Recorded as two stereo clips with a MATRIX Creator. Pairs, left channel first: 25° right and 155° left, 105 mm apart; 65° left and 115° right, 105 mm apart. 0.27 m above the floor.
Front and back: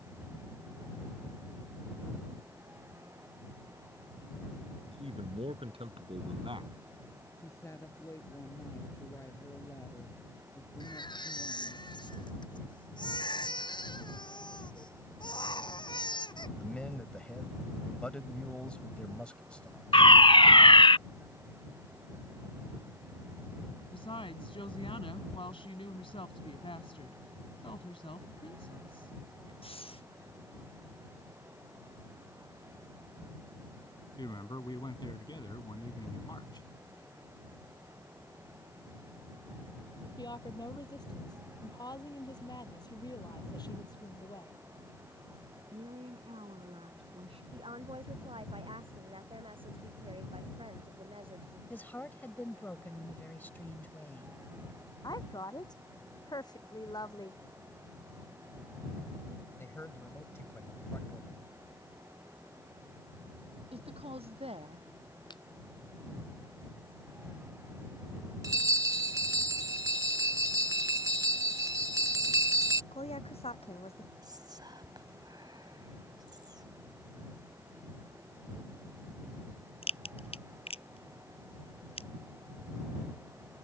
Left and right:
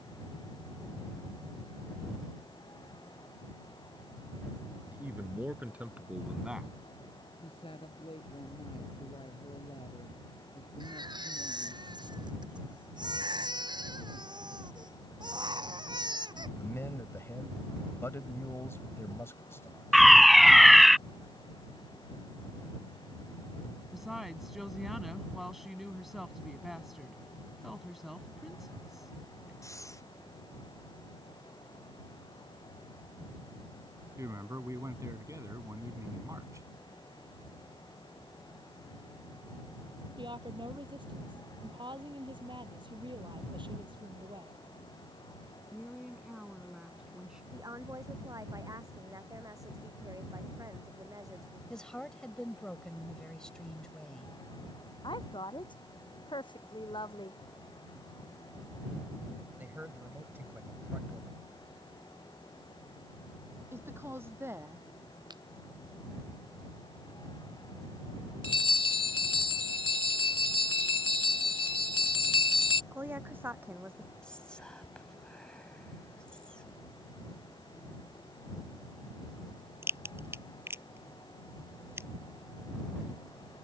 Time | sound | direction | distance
4.9 | a man speaking | 175° left | ?
7.4 | a woman speaking | 40° left | ?
10.8 | a baby crying | 70° right | ?
16.6 | a man speaking | 45° left | ?
19.9 | a fire alarm | 25° right | ?
23.9 | a woman speaking | 25° right | ?
29.6 | breathing | 10° left | ?
34.2 | a man speaking | 60° right | ?
40.2 | a woman speaking | 70° right | ?
45.7 | a woman speaking | 165° left | ?
47.5 | a woman speaking | 170° right | ?
51.7 | a woman speaking | straight ahead | ?
55.0 | a woman speaking | 30° left | ?
59.6 | a man speaking | 65° right | ?
63.7 | a woman speaking | straight behind | ?
65.3 | a finger snap | 70° right | ?
68.4 | a bell | 100° left | ?
72.9 | a woman speaking | 40° right | ?
74.2 | whispering | 145° left | ?
79.8 | a crack | 45° right | ?